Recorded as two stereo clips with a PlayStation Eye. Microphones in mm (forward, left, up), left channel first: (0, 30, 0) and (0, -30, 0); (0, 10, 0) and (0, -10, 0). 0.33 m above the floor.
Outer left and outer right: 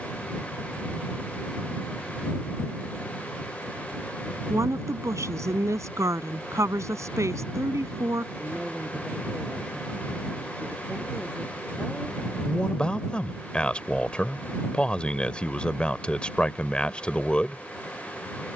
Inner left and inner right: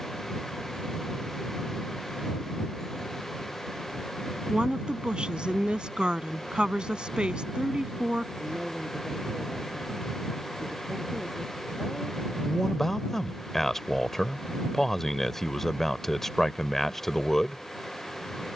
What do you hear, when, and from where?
4.5 s a woman speaking: 60° right (ahead or behind)
8.4 s a woman speaking: 15° right (ahead or behind)
12.4 s a man speaking: 20° left (ahead or behind)